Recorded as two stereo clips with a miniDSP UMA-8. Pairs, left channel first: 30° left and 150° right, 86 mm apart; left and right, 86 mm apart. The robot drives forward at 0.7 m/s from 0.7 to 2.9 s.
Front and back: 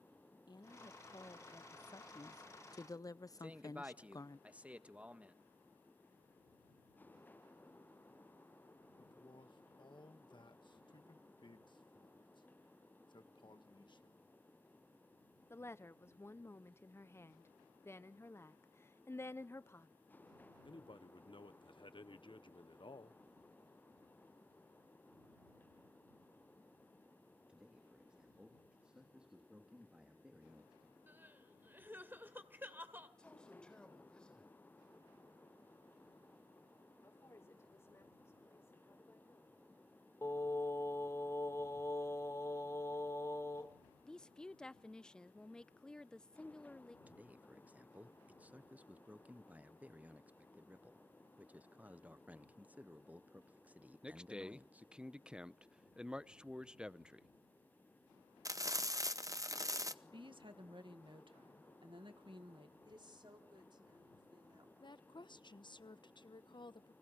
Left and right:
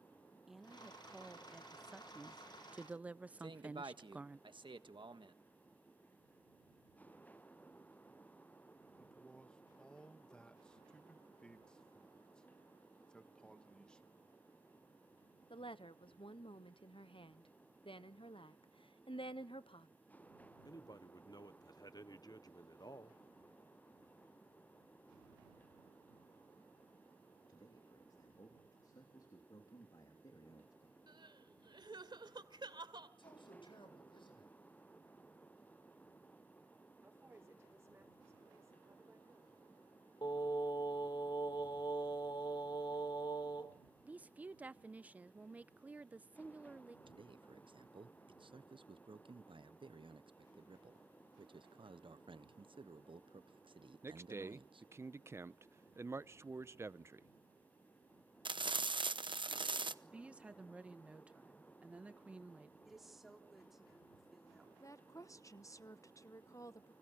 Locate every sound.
0.5 s a woman speaking: 5° right, 2 m; by 4.4 s 15° right, 0.5 m
3.4 s a man speaking: 75° right, 1.5 m
9.0 s a man speaking: 10° left, 1.4 m
15.5 s a woman speaking: 90° left, 1.0 m
20.6 s a man speaking: 50° left, 1.2 m
27.5 s a man speaking: 130° left, 3.5 m
31.1 s crying: 85° right, 2 m
33.2 s a man speaking: 110° left, 8 m
37.0 s a woman speaking: 20° right, 4.5 m
40.2 s singing: 80° left, 1.9 m
44.0 s a woman speaking: 40° right, 0.5 m
47.1 s a man speaking: 75° right, 0.8 m
54.0 s a man speaking: 80° right, 0.6 m
58.5 s frying: 105° right, 0.9 m
60.0 s a woman speaking: 165° right, 2 m
62.9 s a woman speaking: 175° right, 3.5 m
64.8 s a woman speaking: 40° left, 0.9 m